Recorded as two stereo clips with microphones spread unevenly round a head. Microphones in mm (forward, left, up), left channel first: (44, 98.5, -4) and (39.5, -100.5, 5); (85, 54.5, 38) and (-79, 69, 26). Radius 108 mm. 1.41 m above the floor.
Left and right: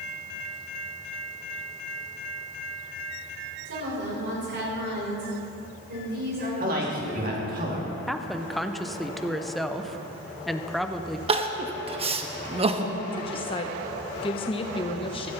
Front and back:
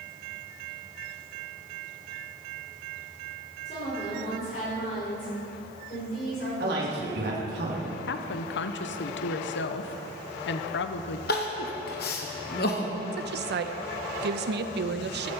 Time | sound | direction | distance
3.6 | a woman speaking | 65° right | 6 m
6.6 | a man speaking | 145° right | 3 m
8.1 | a woman speaking | straight ahead | 0.9 m
11.3 | crying | 35° right | 1.1 m
13.1 | a woman speaking | 155° left | 0.9 m